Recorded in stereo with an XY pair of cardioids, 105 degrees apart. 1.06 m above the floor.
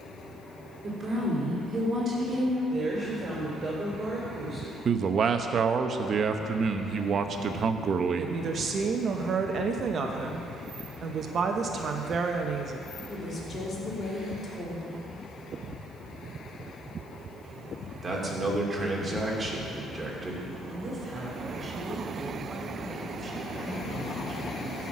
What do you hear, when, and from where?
0.8 s a woman speaking: 30° right, 3.5 m
2.7 s a woman speaking: 40° right, 3 m
4.8 s a man speaking: 50° right, 0.9 m
8.2 s a woman speaking: 55° right, 1.0 m
13.1 s a woman speaking: 40° left, 3.5 m
17.9 s a man speaking: 25° right, 2.5 m
20.7 s a woman speaking: 35° right, 4 m